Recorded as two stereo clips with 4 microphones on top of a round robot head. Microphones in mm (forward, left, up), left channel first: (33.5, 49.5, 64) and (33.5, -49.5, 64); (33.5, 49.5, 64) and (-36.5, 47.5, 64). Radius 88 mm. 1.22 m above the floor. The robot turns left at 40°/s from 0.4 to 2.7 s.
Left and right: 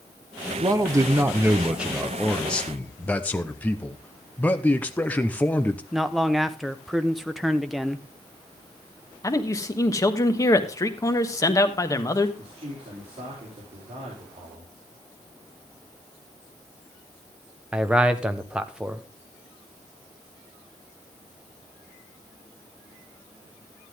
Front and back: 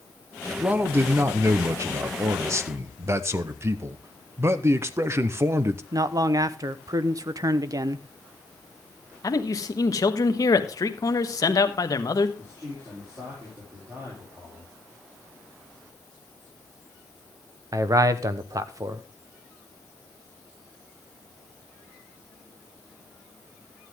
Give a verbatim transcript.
Ronald did not know much about artists and that sort of people, but the expression formed its... Not long after, Prudence returned again. Haven't you seen children here at the street corners sent out by their mothers? The shoes and the stockings of the time, Paul. I arrived on the platform.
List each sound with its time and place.
0.6 s a man speaking: 120° right, 0.8 m; by 5.8 s 155° left, 0.8 m
5.9 s a man speaking: straight behind, 0.8 m
9.2 s a man speaking: 35° left, 1.3 m
12.4 s a man speaking: 125° right, 3 m
17.7 s a man speaking: 170° right, 1.0 m